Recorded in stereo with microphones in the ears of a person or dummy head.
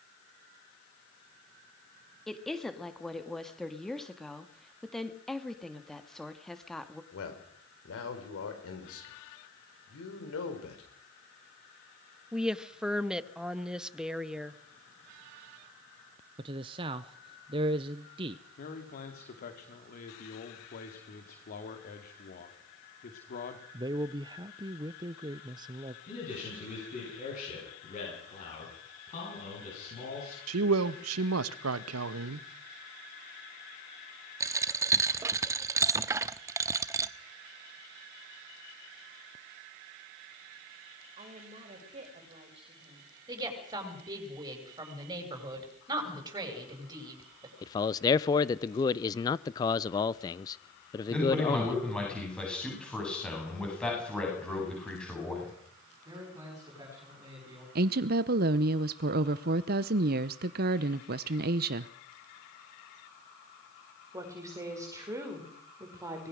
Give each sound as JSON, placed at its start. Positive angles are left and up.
{"t": 2.3, "sound": "a woman speaking", "side_deg": 0, "distance_m": 1.6}
{"t": 7.1, "sound": "a man speaking", "side_deg": 80, "distance_m": 5.0}
{"t": 12.3, "sound": "a woman speaking", "side_deg": -5, "distance_m": 1.2}
{"t": 16.4, "sound": "a man speaking", "side_deg": -25, "distance_m": 0.8}
{"t": 18.6, "sound": "a man speaking", "side_deg": 45, "distance_m": 3.0}
{"t": 23.7, "sound": "a man speaking", "side_deg": -20, "distance_m": 0.6}
{"t": 26.1, "sound": "a man speaking", "side_deg": 45, "distance_m": 9.0}
{"t": 30.5, "sound": "a man speaking", "side_deg": -90, "distance_m": 1.0}
{"t": 34.4, "sound": "a dropped coin", "side_deg": -20, "distance_m": 0.7}
{"t": 41.2, "sound": "a woman speaking", "side_deg": -35, "distance_m": 5.0}
{"t": 43.3, "sound": "a woman speaking", "side_deg": -25, "distance_m": 6.0}
{"t": 47.6, "sound": "a man speaking", "side_deg": 20, "distance_m": 0.5}
{"t": 51.1, "sound": "a man speaking", "side_deg": 0, "distance_m": 9.0}
{"t": 56.0, "sound": "a man speaking", "side_deg": -20, "distance_m": 8.5}
{"t": 57.8, "sound": "a woman speaking", "side_deg": -50, "distance_m": 0.7}
{"t": 64.1, "sound": "a woman speaking", "side_deg": -20, "distance_m": 4.5}